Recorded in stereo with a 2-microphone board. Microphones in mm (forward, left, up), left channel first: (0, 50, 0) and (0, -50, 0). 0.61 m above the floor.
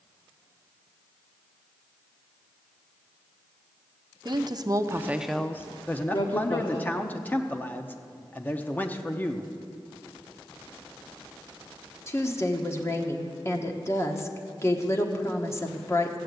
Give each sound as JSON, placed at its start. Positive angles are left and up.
{"t": 4.2, "sound": "a woman speaking", "side_deg": -50, "distance_m": 0.9}
{"t": 5.9, "sound": "a man speaking", "side_deg": 20, "distance_m": 0.8}
{"t": 12.1, "sound": "a woman speaking", "side_deg": 30, "distance_m": 1.2}